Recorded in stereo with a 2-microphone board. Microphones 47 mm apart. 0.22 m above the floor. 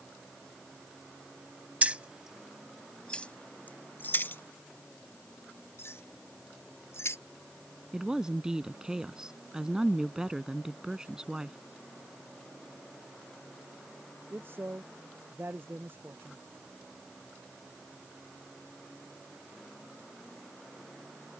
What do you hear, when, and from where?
1.8 s keys jangling: 30° right (ahead or behind); by 7.2 s 70° left (ahead or behind)
7.9 s a woman speaking: 15° right (ahead or behind)
14.3 s a man speaking: 50° right (ahead or behind)